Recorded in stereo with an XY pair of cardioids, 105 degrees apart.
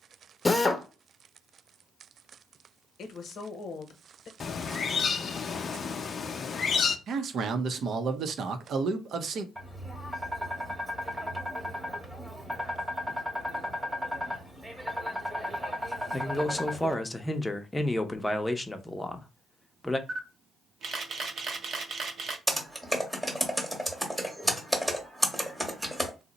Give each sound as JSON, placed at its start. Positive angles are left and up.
{"t": 0.5, "sound": "a drill", "azimuth_deg": 15, "distance_m": 0.7}
{"t": 3.0, "sound": "a woman speaking", "azimuth_deg": 60, "distance_m": 0.9}
{"t": 4.4, "sound": "a bird", "azimuth_deg": 45, "distance_m": 0.5}
{"t": 7.1, "sound": "a man speaking", "azimuth_deg": -60, "distance_m": 0.6}
{"t": 9.6, "sound": "tapping", "azimuth_deg": -5, "distance_m": 1.1}
{"t": 16.1, "sound": "a man speaking", "azimuth_deg": 15, "distance_m": 0.7}
{"t": 20.1, "sound": "a camera shutter", "azimuth_deg": -55, "distance_m": 0.7}
{"t": 22.5, "sound": "typing on a keyboard", "azimuth_deg": -5, "distance_m": 1.0}